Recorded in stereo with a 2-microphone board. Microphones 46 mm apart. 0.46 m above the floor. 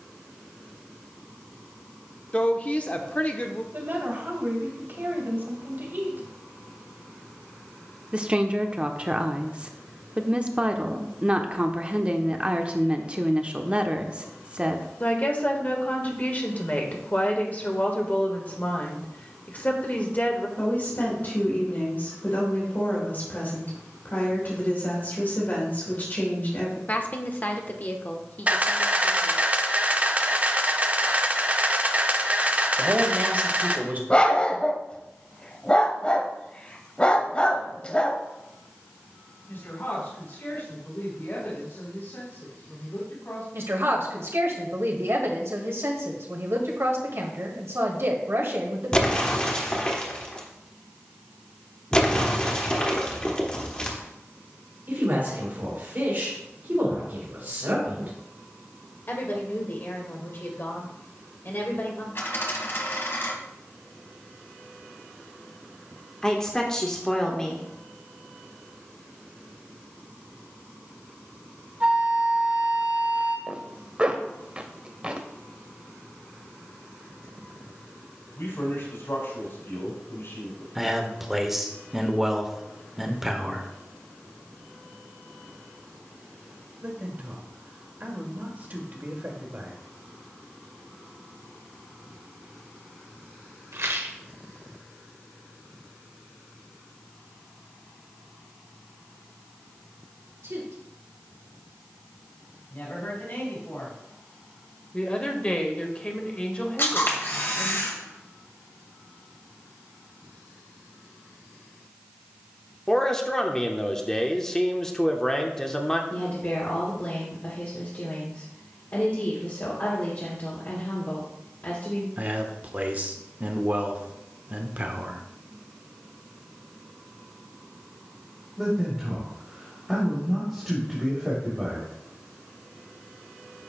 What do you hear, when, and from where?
2.3 s a woman speaking: 30° left (ahead or behind), 0.8 m
3.7 s a woman speaking: 50° right (ahead or behind), 2.5 m
8.1 s a woman speaking: 25° right (ahead or behind), 0.7 m
15.0 s a woman speaking: 35° left (ahead or behind), 1.4 m
20.6 s a woman speaking: 40° left (ahead or behind), 3 m
26.9 s a woman speaking: 40° left (ahead or behind), 0.9 m
28.5 s a camera shutter: 30° right (ahead or behind), 0.6 m
32.8 s a man speaking: 40° right (ahead or behind), 1.5 m
34.1 s a dog barking: 25° left (ahead or behind), 0.6 m
39.5 s a woman speaking: 55° left (ahead or behind), 2.5 m
43.5 s a woman speaking: 65° right (ahead or behind), 1.7 m
48.9 s an explosion: 20° left (ahead or behind), 1.4 m
54.9 s a man speaking: 45° right (ahead or behind), 2.5 m
59.1 s a woman speaking: 55° left (ahead or behind), 2.5 m
62.1 s a dropped coin: 55° left (ahead or behind), 1.5 m
66.2 s a woman speaking: 15° left (ahead or behind), 1.0 m
71.8 s a flute: 25° right (ahead or behind), 1.6 m
73.5 s a zipper: 25° right (ahead or behind), 0.8 m
78.4 s a man speaking: 65° left (ahead or behind), 4.5 m
80.8 s a man speaking: 5° right (ahead or behind), 1.2 m
86.8 s a man speaking: 40° right (ahead or behind), 1.7 m
93.7 s a rattle: 65° right (ahead or behind), 0.9 m
100.4 s a woman speaking: 70° right (ahead or behind), 3 m
102.7 s a man speaking: 55° left (ahead or behind), 4.5 m
104.9 s a woman speaking: 25° left (ahead or behind), 1.5 m
106.8 s a camera shutter: 60° left (ahead or behind), 1.7 m
112.9 s a man speaking: 15° left (ahead or behind), 0.8 m
116.1 s a woman speaking: 50° left (ahead or behind), 2 m
122.2 s a man speaking: 35° right (ahead or behind), 1.0 m
128.6 s a man speaking: 10° right (ahead or behind), 2.5 m